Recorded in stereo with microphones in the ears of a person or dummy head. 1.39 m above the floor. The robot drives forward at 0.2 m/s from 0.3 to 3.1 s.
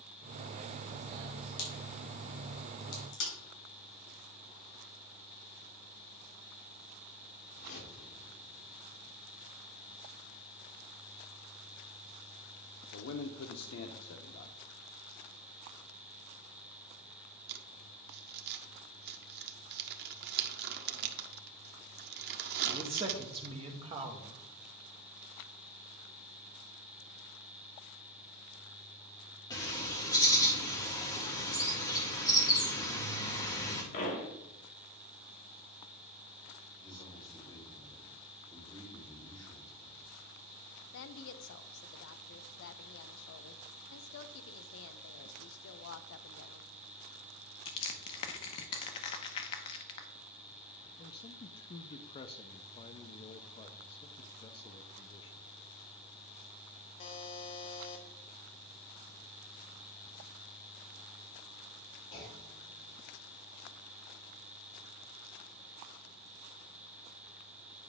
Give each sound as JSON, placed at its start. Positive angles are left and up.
{"t": 1.6, "sound": "a crack", "side_deg": 80, "distance_m": 4.0}
{"t": 7.5, "sound": "a whoosh", "side_deg": 55, "distance_m": 1.6}
{"t": 12.9, "sound": "a man speaking", "side_deg": 75, "distance_m": 0.7}
{"t": 17.5, "sound": "crumpling", "side_deg": -50, "distance_m": 0.6}
{"t": 22.7, "sound": "a man speaking", "side_deg": -25, "distance_m": 1.0}
{"t": 29.5, "sound": "a bird", "side_deg": 20, "distance_m": 1.6}
{"t": 33.9, "sound": "a pop", "side_deg": 50, "distance_m": 2.5}
{"t": 36.8, "sound": "a man speaking", "side_deg": 25, "distance_m": 4.0}
{"t": 40.9, "sound": "a woman speaking", "side_deg": 75, "distance_m": 0.7}
{"t": 47.6, "sound": "crushing", "side_deg": 35, "distance_m": 0.8}
{"t": 51.0, "sound": "a man speaking", "side_deg": 30, "distance_m": 0.5}
{"t": 57.0, "sound": "a buzzer", "side_deg": 40, "distance_m": 0.9}
{"t": 62.1, "sound": "a clunk", "side_deg": 35, "distance_m": 3.0}